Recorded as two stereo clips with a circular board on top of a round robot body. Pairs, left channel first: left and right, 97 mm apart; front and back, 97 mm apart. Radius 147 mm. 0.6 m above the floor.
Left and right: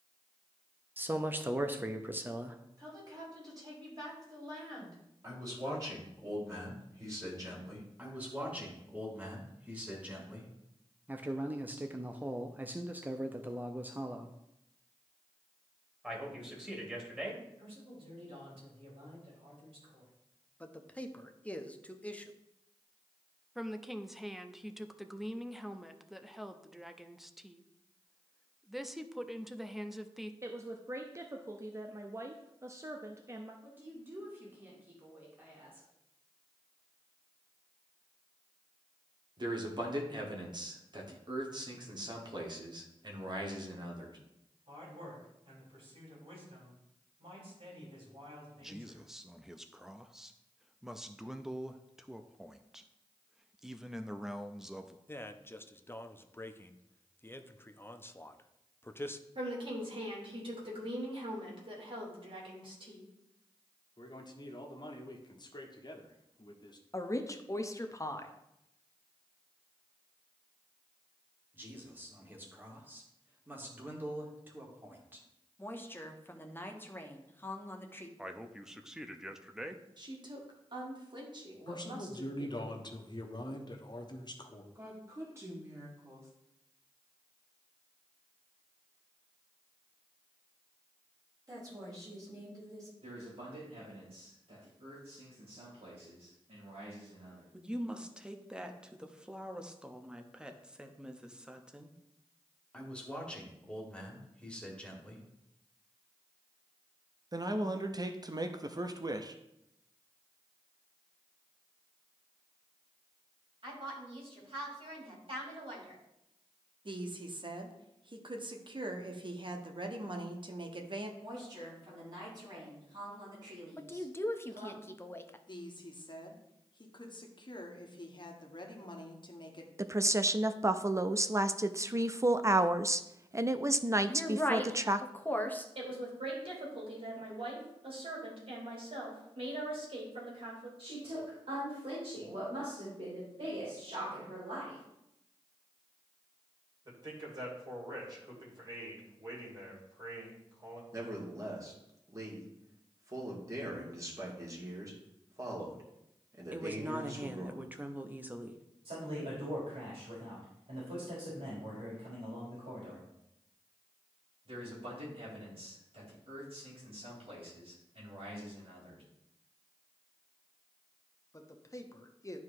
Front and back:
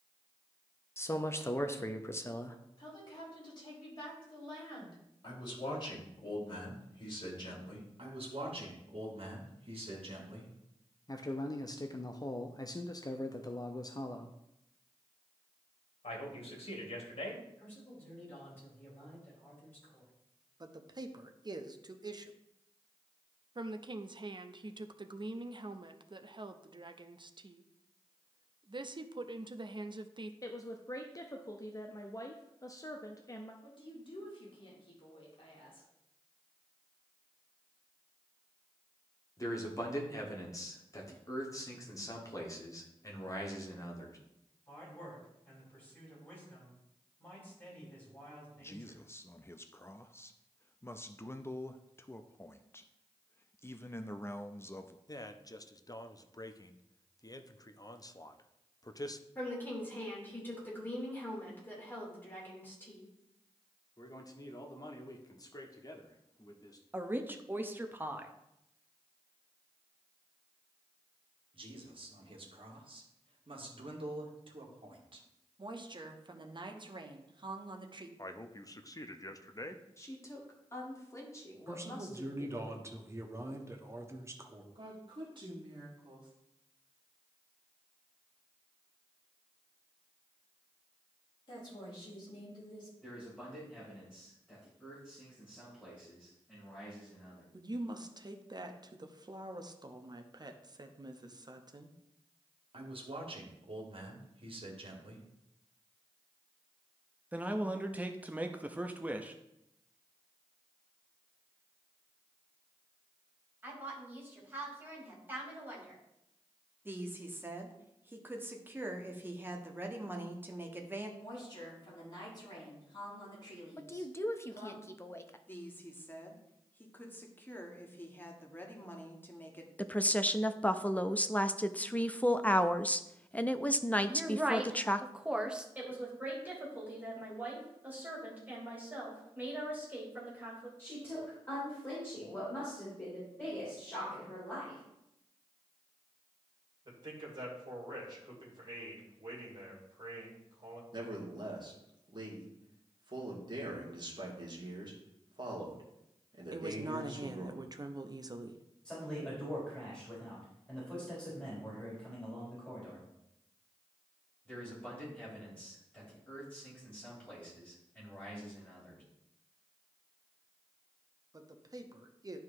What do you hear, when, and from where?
1.0 s a man speaking: 40° right, 0.8 m
2.8 s a woman speaking: 40° right, 4.5 m
5.2 s a man speaking: 35° right, 4 m
8.0 s a man speaking: 165° right, 3 m
11.1 s a man speaking: 25° right, 0.7 m
16.0 s a man speaking: 10° right, 3 m
17.6 s a man speaking: 65° right, 4.5 m
20.6 s a man speaking: 160° left, 0.9 m
23.6 s a woman speaking: 175° right, 0.7 m
30.4 s a woman speaking: 40° right, 0.8 m
33.6 s a woman speaking: 25° right, 2.5 m
39.4 s a man speaking: 55° right, 1.7 m
44.7 s a man speaking: 70° right, 4.5 m
48.6 s a man speaking: 10° right, 0.6 m
55.1 s a man speaking: 35° left, 0.8 m
59.4 s a woman speaking: 65° right, 3 m
64.0 s a man speaking: 50° left, 1.4 m
66.9 s a woman speaking: 125° left, 0.9 m
71.5 s a man speaking: 160° right, 1.8 m
75.6 s a woman speaking: 155° left, 1.1 m
78.2 s a man speaking: 10° right, 0.8 m
80.0 s a woman speaking: 55° right, 1.7 m
81.7 s a man speaking: 125° left, 1.1 m
84.8 s a woman speaking: 150° right, 2 m
91.5 s a woman speaking: 40° right, 4 m
93.0 s a man speaking: 75° right, 3 m
97.5 s a woman speaking: 165° right, 1.0 m
102.7 s a man speaking: 170° left, 1.8 m
107.3 s a man speaking: 110° right, 0.7 m
113.6 s a woman speaking: 110° right, 3 m
116.8 s a woman speaking: 110° right, 1.2 m
121.2 s a woman speaking: 45° right, 4.5 m
123.8 s a woman speaking: 45° left, 0.8 m
125.5 s a woman speaking: 70° left, 1.5 m
129.8 s a woman speaking: 65° right, 0.6 m
134.1 s a woman speaking: 120° left, 1.1 m
135.8 s a woman speaking: 110° right, 3 m
140.8 s a woman speaking: 70° right, 3 m
146.8 s a man speaking: 135° right, 2.5 m
150.9 s a man speaking: 145° right, 2.5 m
156.5 s a woman speaking: 155° right, 0.7 m
158.8 s a man speaking: 80° right, 4 m
164.4 s a man speaking: 75° right, 4 m
171.3 s a man speaking: 140° left, 1.0 m